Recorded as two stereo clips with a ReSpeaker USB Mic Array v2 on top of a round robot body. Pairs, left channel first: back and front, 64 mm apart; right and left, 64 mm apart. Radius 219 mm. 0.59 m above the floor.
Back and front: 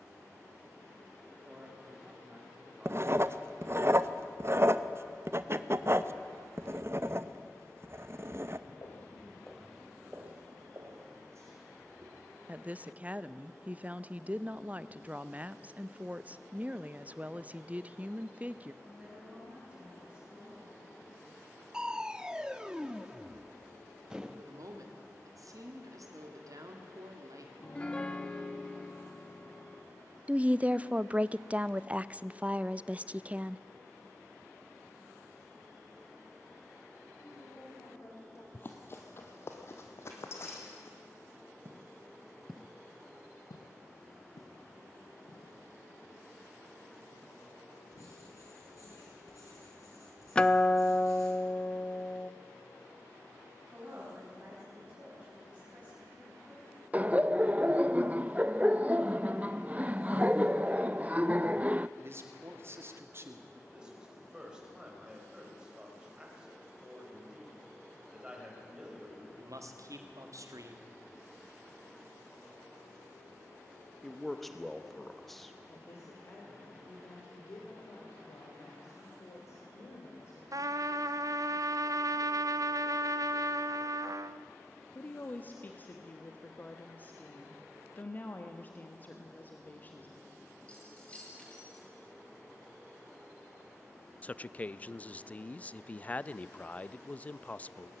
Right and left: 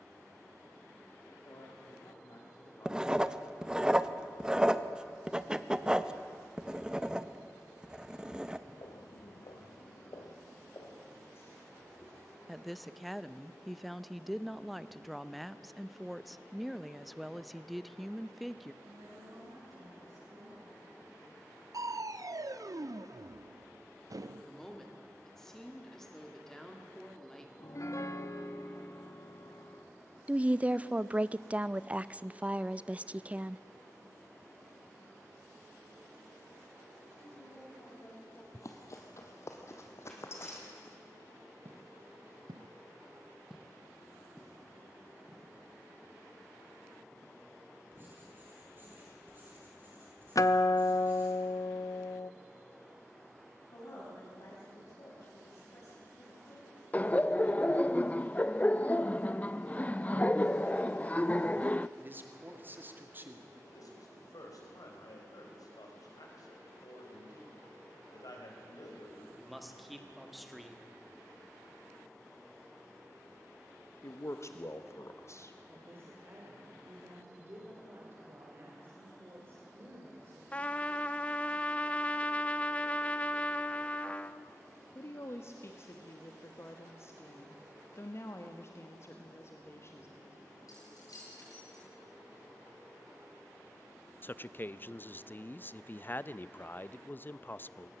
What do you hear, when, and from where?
1.3 s a man speaking: 70° right, 2.5 m
2.9 s writing: 20° left, 1.0 m
8.7 s footsteps: 130° right, 1.7 m; by 12.2 s 35° right, 4 m
12.5 s a woman speaking: straight ahead, 0.8 m
18.8 s a woman speaking: 65° left, 8.5 m
21.7 s crushing: 75° left, 0.7 m
24.4 s a woman speaking: 5° right, 1.8 m
27.6 s a piano: 110° right, 1.4 m
30.3 s a woman speaking: 45° left, 0.6 m
37.2 s a woman speaking: 145° right, 5 m
38.5 s running footsteps: 125° right, 0.9 m; by 41.0 s 135° right, 2 m
41.6 s footsteps: 40° left, 1.8 m; by 48.9 s 165° right, 10 m
47.9 s writing: 150° left, 5.5 m
50.4 s a guitar: 110° right, 0.7 m
53.7 s a woman speaking: 70° right, 5.5 m
56.9 s laughter: 45° right, 0.6 m
62.0 s a man speaking: 40° left, 2 m
63.7 s a man speaking: 75° right, 4.5 m
69.4 s a man speaking: straight ahead, 1.9 m
74.0 s a man speaking: 95° right, 1.2 m
75.7 s a woman speaking: 140° left, 3 m
80.5 s a trumpet: 20° right, 0.6 m
85.0 s a woman speaking: 125° right, 1.4 m
90.7 s keys jangling: 110° right, 8.5 m
94.2 s a man speaking: 125° right, 0.6 m